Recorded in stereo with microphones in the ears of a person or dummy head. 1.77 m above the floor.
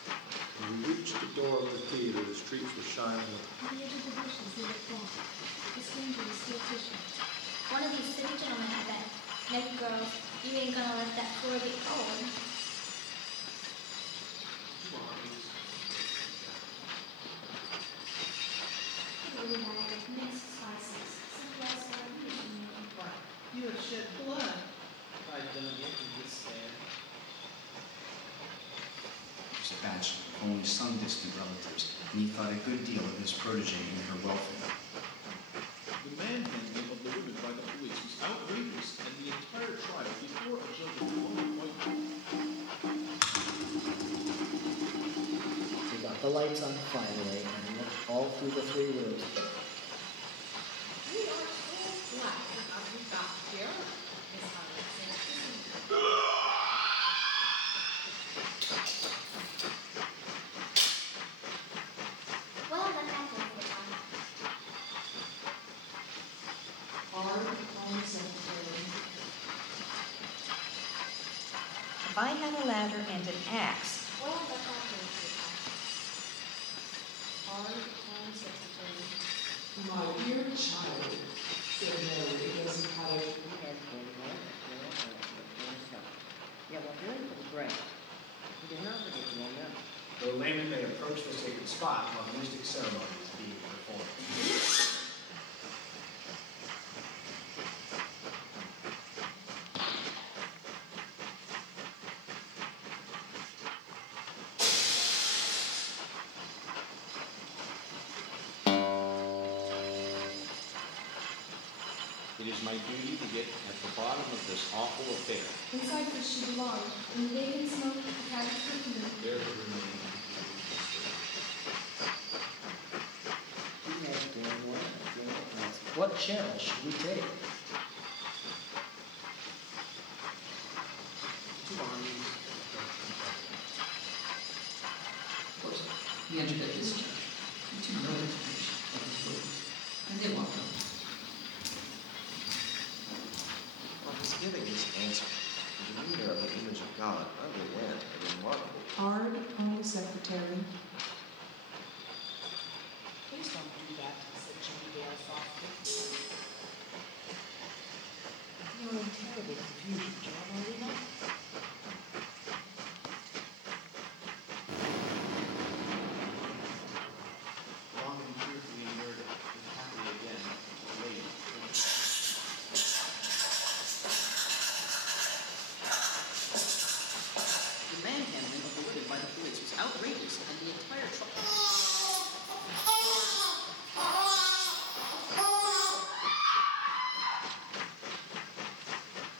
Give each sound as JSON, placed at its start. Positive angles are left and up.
{"t": 0.6, "sound": "a man speaking", "side_deg": -65, "distance_m": 0.7}
{"t": 3.6, "sound": "a woman speaking", "side_deg": 25, "distance_m": 2.5}
{"t": 7.7, "sound": "a woman speaking", "side_deg": -50, "distance_m": 1.1}
{"t": 14.7, "sound": "a man speaking", "side_deg": -45, "distance_m": 2.5}
{"t": 19.2, "sound": "a woman speaking", "side_deg": -55, "distance_m": 1.5}
{"t": 23.0, "sound": "a man speaking", "side_deg": 15, "distance_m": 1.7}
{"t": 29.6, "sound": "a man speaking", "side_deg": 80, "distance_m": 0.9}
{"t": 36.0, "sound": "a man speaking", "side_deg": 45, "distance_m": 0.7}
{"t": 41.0, "sound": "typing on a keyboard", "side_deg": 50, "distance_m": 0.7}
{"t": 45.9, "sound": "a man speaking", "side_deg": -25, "distance_m": 0.9}
{"t": 49.4, "sound": "a cowbell", "side_deg": -80, "distance_m": 0.9}
{"t": 51.1, "sound": "a woman speaking", "side_deg": -40, "distance_m": 1.0}
{"t": 55.9, "sound": "a shout", "side_deg": -70, "distance_m": 0.5}
{"t": 58.6, "sound": "a camera shutter", "side_deg": -40, "distance_m": 1.9}
{"t": 62.7, "sound": "a woman speaking", "side_deg": -20, "distance_m": 1.6}
{"t": 67.1, "sound": "a woman speaking", "side_deg": -55, "distance_m": 2.5}
{"t": 72.0, "sound": "a woman speaking", "side_deg": 5, "distance_m": 0.6}
{"t": 74.2, "sound": "a woman speaking", "side_deg": 0, "distance_m": 1.1}
{"t": 77.4, "sound": "a woman speaking", "side_deg": -25, "distance_m": 1.5}
{"t": 79.8, "sound": "a woman speaking", "side_deg": -55, "distance_m": 2.5}
{"t": 83.4, "sound": "a man speaking", "side_deg": 15, "distance_m": 0.7}
{"t": 90.2, "sound": "a man speaking", "side_deg": 5, "distance_m": 2.0}
{"t": 94.2, "sound": "a zipper", "side_deg": 70, "distance_m": 1.3}
{"t": 99.8, "sound": "a gunshot", "side_deg": 75, "distance_m": 0.8}
{"t": 104.6, "sound": "breaking glass", "side_deg": -40, "distance_m": 3.0}
{"t": 108.7, "sound": "a guitar", "side_deg": 30, "distance_m": 0.9}
{"t": 112.4, "sound": "a man speaking", "side_deg": -25, "distance_m": 0.5}
{"t": 115.7, "sound": "a woman speaking", "side_deg": 10, "distance_m": 1.7}
{"t": 119.2, "sound": "a man speaking", "side_deg": -65, "distance_m": 3.0}
{"t": 123.8, "sound": "a man speaking", "side_deg": -55, "distance_m": 0.7}
{"t": 126.0, "sound": "a man speaking", "side_deg": 0, "distance_m": 1.2}
{"t": 131.6, "sound": "a man speaking", "side_deg": -10, "distance_m": 2.0}
{"t": 135.6, "sound": "a man speaking", "side_deg": -60, "distance_m": 2.5}
{"t": 140.7, "sound": "dripping", "side_deg": 50, "distance_m": 1.0}
{"t": 144.0, "sound": "a man speaking", "side_deg": 75, "distance_m": 0.7}
{"t": 148.9, "sound": "a woman speaking", "side_deg": -80, "distance_m": 0.7}
{"t": 153.3, "sound": "a woman speaking", "side_deg": 30, "distance_m": 1.0}
{"t": 155.8, "sound": "a chime", "side_deg": -80, "distance_m": 1.8}
{"t": 158.7, "sound": "a woman speaking", "side_deg": -5, "distance_m": 1.0}
{"t": 164.7, "sound": "an explosion", "side_deg": -45, "distance_m": 0.6}
{"t": 167.9, "sound": "a man speaking", "side_deg": -20, "distance_m": 1.4}
{"t": 171.7, "sound": "writing", "side_deg": -80, "distance_m": 0.8}
{"t": 177.9, "sound": "a man speaking", "side_deg": 65, "distance_m": 0.7}
{"t": 181.4, "sound": "a baby crying", "side_deg": -65, "distance_m": 1.4}
{"t": 186.1, "sound": "a scream", "side_deg": -75, "distance_m": 3.0}